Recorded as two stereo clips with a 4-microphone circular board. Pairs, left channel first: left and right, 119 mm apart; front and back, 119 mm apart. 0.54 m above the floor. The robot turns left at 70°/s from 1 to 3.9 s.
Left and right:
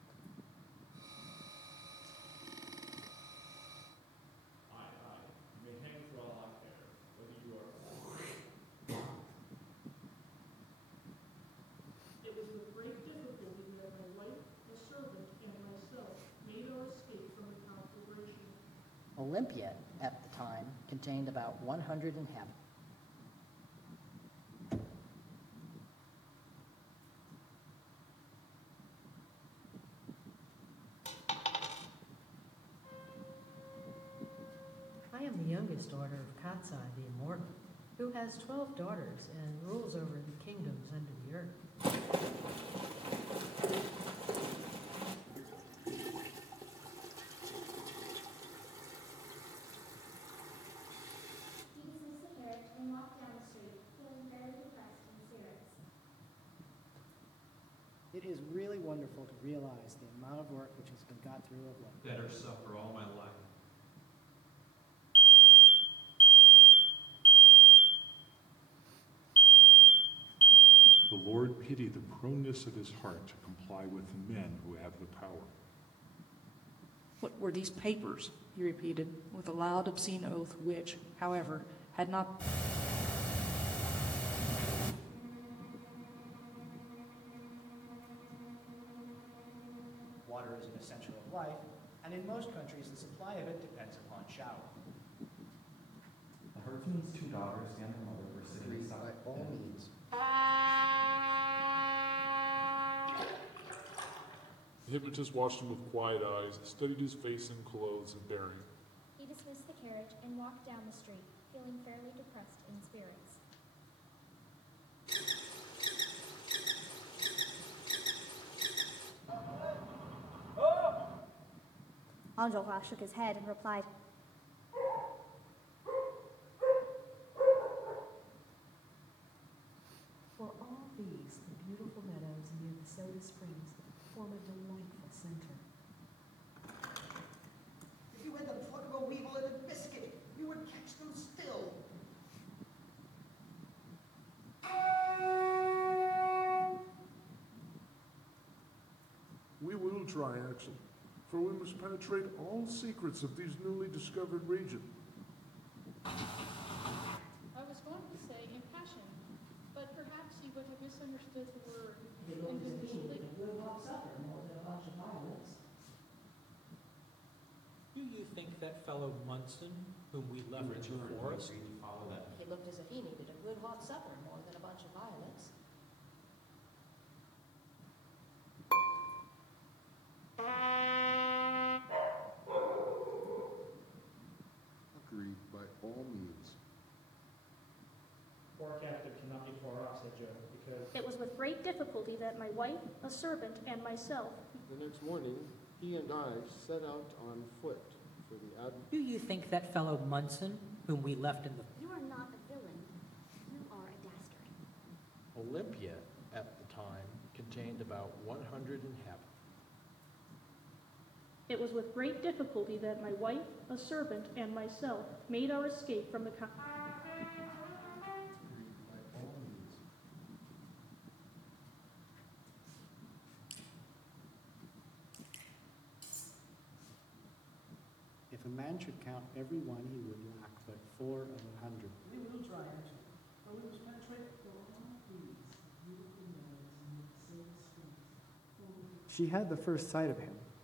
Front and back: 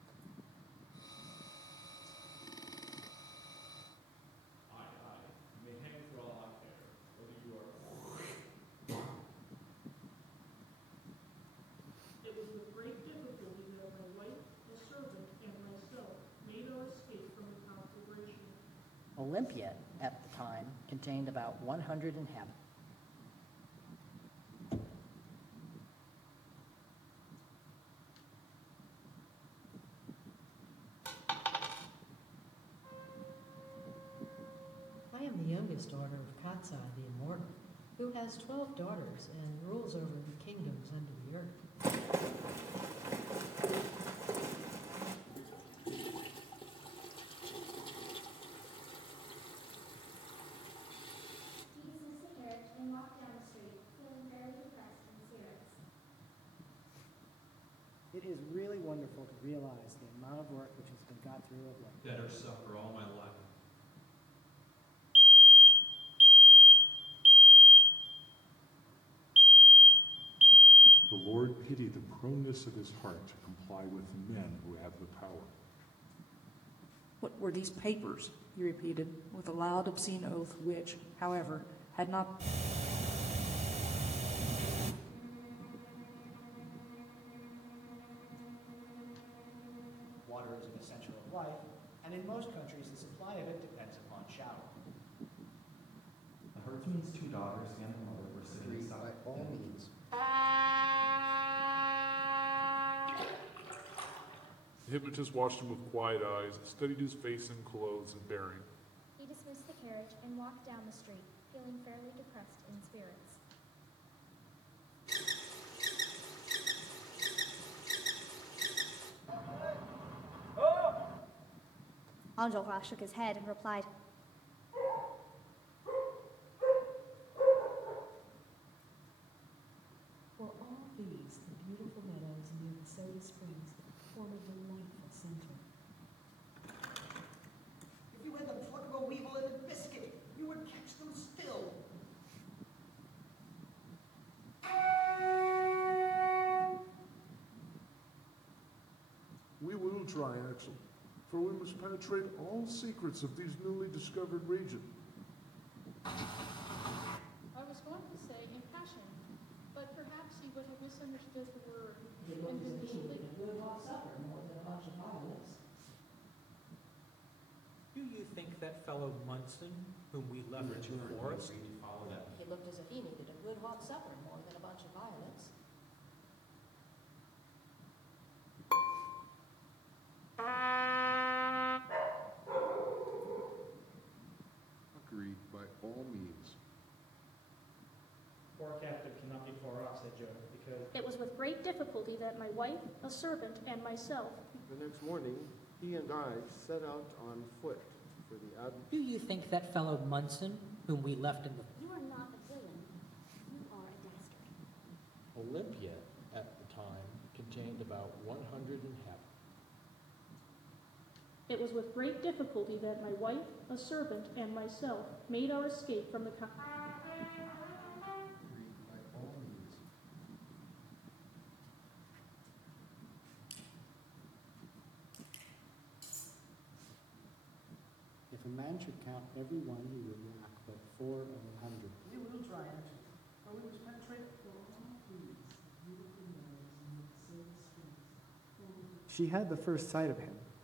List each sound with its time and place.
4.7 s a man speaking: 35° right, 7.5 m
7.7 s throat clearing: 20° right, 9.5 m
12.2 s a woman speaking: 45° left, 7 m
19.2 s a man speaking: 130° right, 1.0 m
24.7 s knocking: straight ahead, 0.5 m
31.1 s a dropped coin: 75° left, 1.4 m
32.8 s a trumpet: 50° left, 3.5 m
35.1 s a woman speaking: 20° right, 2 m
41.8 s a rattle: 115° right, 2 m
45.3 s a toilet flushing: 30° right, 1.3 m
51.8 s a woman speaking: 30° left, 7 m
58.1 s a man speaking: 5° right, 1.1 m
62.0 s a man speaking: 10° left, 6.5 m
65.2 s a fire alarm: 115° left, 1.7 m
71.1 s a man speaking: 10° left, 1.3 m
77.2 s a woman speaking: 15° right, 0.9 m
82.4 s ticking: 170° left, 1.5 m
85.0 s a violin: 25° right, 5 m
90.2 s a man speaking: straight ahead, 3.5 m
96.5 s a man speaking: 15° left, 3.5 m
98.5 s a man speaking: 45° left, 2.5 m
100.1 s a trumpet: 135° right, 1.0 m
103.1 s a splash: 35° left, 4 m
104.9 s a man speaking: 110° right, 1.2 m
109.2 s a woman speaking: 125° right, 2 m
115.1 s an alarm: 50° left, 2 m
119.3 s a shout: 100° right, 2 m
122.4 s a woman speaking: 80° right, 0.6 m
124.7 s a dog barking: 20° left, 8.5 m
130.4 s a woman speaking: 170° right, 2 m
136.6 s crumpling: 30° left, 2.5 m
138.1 s a man speaking: 30° left, 5 m
144.6 s a flute: 45° left, 1.8 m
149.6 s a man speaking: 35° right, 1.2 m
156.1 s a sliding door: 50° left, 1.1 m
157.5 s a woman speaking: 45° right, 2.5 m
162.2 s a woman speaking: 10° right, 8 m
167.9 s a man speaking: 60° right, 1.9 m
170.6 s a man speaking: 25° right, 5 m
172.3 s a woman speaking: 40° right, 3 m
178.7 s dishes clattering: 45° left, 1.0 m
180.4 s a trumpet: 75° left, 0.9 m
181.9 s a dog barking: 65° right, 3.5 m
184.9 s a man speaking: 105° left, 1.1 m
188.6 s a man speaking: 45° right, 10 m
190.9 s a woman speaking: 40° left, 1.3 m
194.7 s a man speaking: 60° left, 1.1 m
198.9 s a man speaking: 150° right, 1.0 m
201.8 s a woman speaking: 5° left, 2 m
205.3 s a man speaking: 175° left, 1.4 m
211.5 s a woman speaking: 15° right, 1.1 m
216.6 s a trumpet: 45° left, 5.5 m
218.3 s a man speaking: 45° left, 4.5 m
223.5 s a crack: 45° left, 6.5 m
226.0 s cutlery clinking: 40° left, 6 m
228.3 s a man speaking: 175° right, 1.5 m
232.0 s a man speaking: 100° right, 3 m
234.4 s a woman speaking: 60° right, 5.5 m
239.1 s a man speaking: 135° left, 0.7 m